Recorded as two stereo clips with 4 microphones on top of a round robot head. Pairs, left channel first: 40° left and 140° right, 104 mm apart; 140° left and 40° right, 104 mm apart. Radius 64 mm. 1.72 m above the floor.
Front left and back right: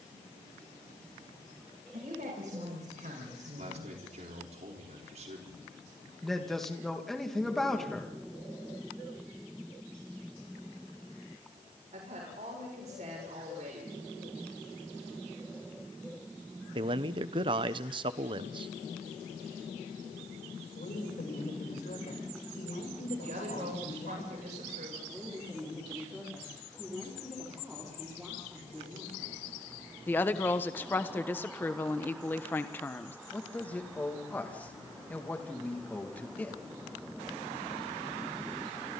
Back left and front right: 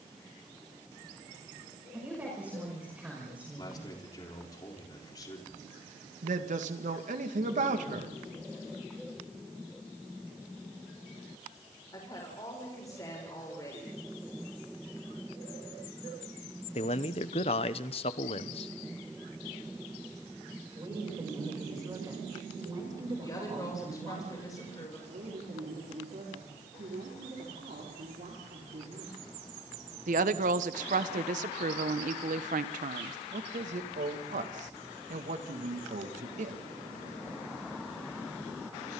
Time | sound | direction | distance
1.9 | a woman speaking | 115° right | 6 m
3.6 | a man speaking | 165° right | 4 m
6.2 | a man speaking | 45° right | 2 m
11.9 | a woman speaking | 160° right | 6.5 m
16.8 | a man speaking | 175° left | 1.0 m
20.8 | a woman speaking | 20° left | 8.5 m
23.2 | a woman speaking | 160° right | 8.5 m
25.1 | a woman speaking | 55° right | 5.5 m
30.1 | a woman speaking | 35° right | 1.3 m
33.3 | a man speaking | 35° right | 2.5 m